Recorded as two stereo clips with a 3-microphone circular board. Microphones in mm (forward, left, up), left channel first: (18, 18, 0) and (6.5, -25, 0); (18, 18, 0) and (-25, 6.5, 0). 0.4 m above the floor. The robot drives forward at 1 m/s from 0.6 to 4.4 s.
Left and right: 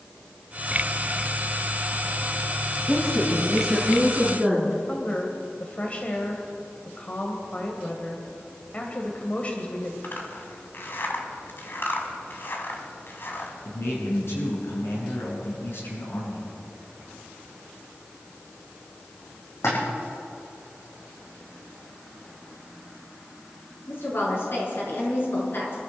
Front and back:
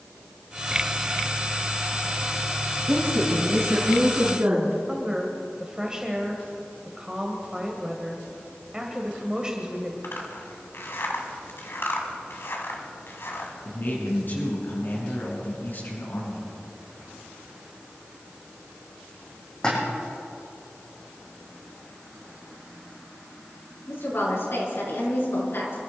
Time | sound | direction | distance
2.9 | a woman speaking | 155° left | 2.5 m
4.9 | a woman speaking | 125° left | 2 m
10.0 | a zipper | 40° left | 2 m
13.7 | a man speaking | 55° left | 4.5 m
19.6 | a splash | 85° left | 7.5 m
23.9 | a woman speaking | 40° left | 6 m